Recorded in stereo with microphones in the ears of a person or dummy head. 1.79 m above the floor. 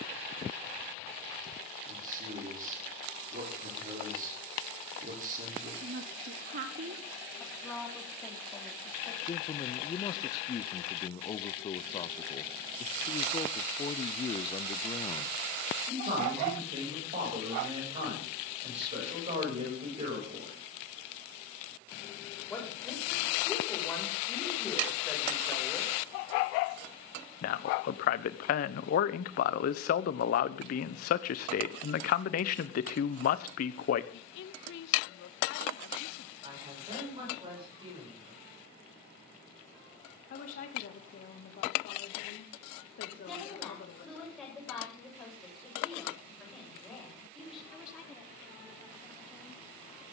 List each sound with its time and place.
1.9 s a man speaking: 45° right (ahead or behind), 4.5 m
5.8 s a woman speaking: 55° right (ahead or behind), 1.1 m
7.4 s a woman speaking: 5° left (ahead or behind), 3 m
9.2 s a man speaking: 35° left (ahead or behind), 0.6 m
15.9 s a man speaking: 40° right (ahead or behind), 8 m
22.5 s a woman speaking: centre (ahead or behind), 7 m
27.4 s a man speaking: 50° left (ahead or behind), 1.1 m
34.1 s a woman speaking: 80° left, 0.9 m
36.4 s a man speaking: 35° right (ahead or behind), 9 m
40.3 s a woman speaking: 45° left (ahead or behind), 3 m
43.2 s a woman speaking: 5° right (ahead or behind), 9.5 m
47.7 s a woman speaking: 15° left (ahead or behind), 3.5 m